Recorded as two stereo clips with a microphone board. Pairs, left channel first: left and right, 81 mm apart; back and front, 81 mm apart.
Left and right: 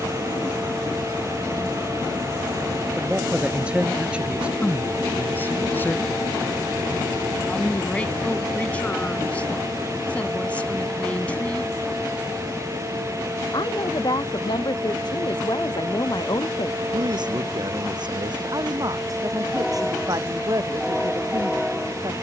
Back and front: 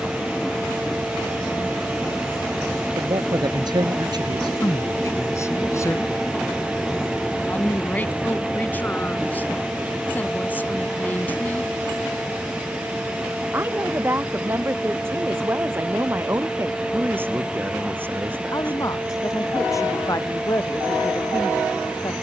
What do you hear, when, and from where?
3.0 s a man speaking: 15° right
4.6 s a man speaking: 145° left
7.5 s a woman speaking: 140° left
13.5 s a woman speaking: 60° left
16.9 s a man speaking: 65° right
18.5 s a woman speaking: 130° right